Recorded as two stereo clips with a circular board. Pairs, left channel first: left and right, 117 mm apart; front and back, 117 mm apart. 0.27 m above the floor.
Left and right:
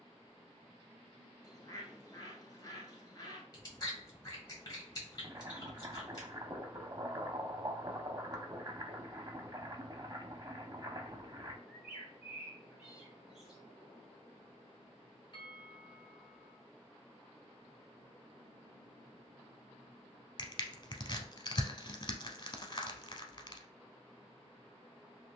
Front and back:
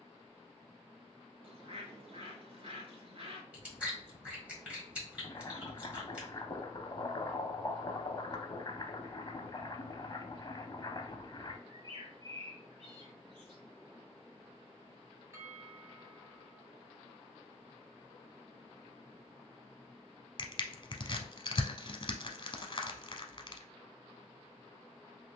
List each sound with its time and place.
1.4 s a bird: 145° left, 1.2 m
3.5 s chewing: 110° left, 1.8 m
5.2 s boiling: 40° right, 0.6 m
11.7 s a bird: 175° right, 1.6 m
15.3 s a bell: 120° left, 1.2 m
20.4 s crushing: 45° left, 0.6 m